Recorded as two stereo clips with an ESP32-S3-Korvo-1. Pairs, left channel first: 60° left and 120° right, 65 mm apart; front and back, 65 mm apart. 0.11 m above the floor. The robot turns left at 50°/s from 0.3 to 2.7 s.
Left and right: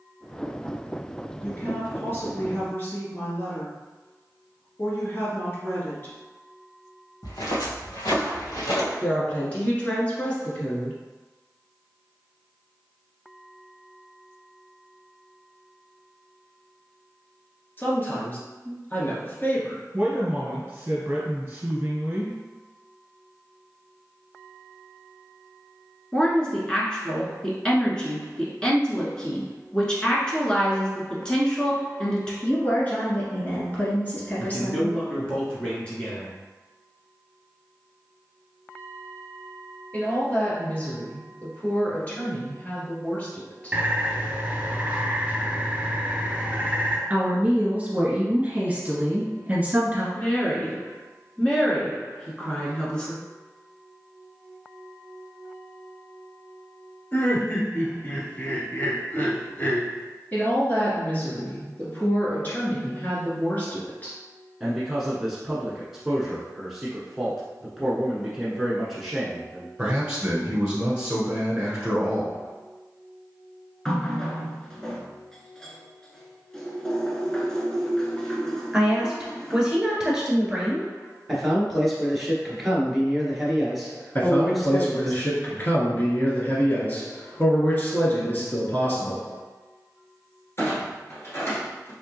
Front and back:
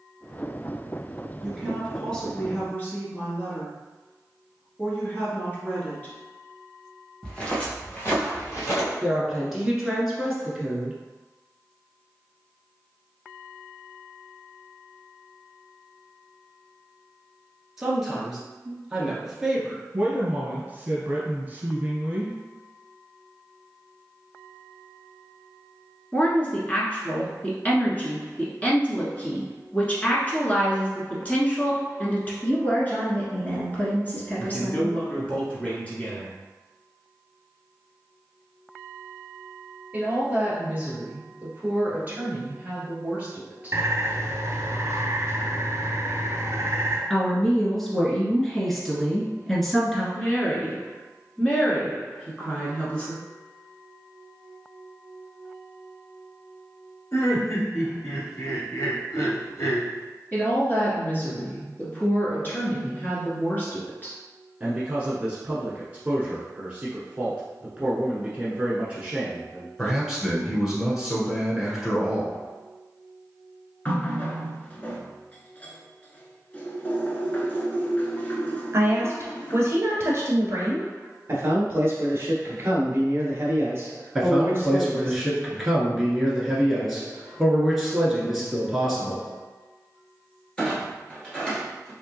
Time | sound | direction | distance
1.4 | a woman speaking | 105° left | 1.7 m
7.2 | footsteps | 80° left | 1.7 m
9.0 | a woman speaking | 95° left | 1.3 m
17.8 | a man speaking | 100° left | 1.4 m
19.9 | a man speaking | 150° right | 1.3 m
26.1 | a woman speaking | 5° left | 1.1 m
32.4 | a woman speaking | 30° left | 1.4 m
34.4 | a man speaking | 10° left | 1.8 m
39.9 | a woman speaking | 120° left | 1.9 m
43.7 | a bird | 175° right | 0.6 m
47.1 | a woman speaking | 85° right | 1.6 m
50.1 | a woman speaking | 20° left | 1.2 m
57.1 | laughter | 5° left | 1.6 m
60.3 | a woman speaking | 20° left | 1.7 m
64.6 | a man speaking | 160° left | 1.1 m
69.8 | a man speaking | 80° right | 1.1 m
73.8 | a running tap | 10° right | 0.8 m
78.7 | a woman speaking | 165° left | 1.4 m
81.3 | a man speaking | 150° left | 1.4 m
84.2 | a man speaking | 95° left | 1.3 m
90.6 | a clunk | 70° left | 1.9 m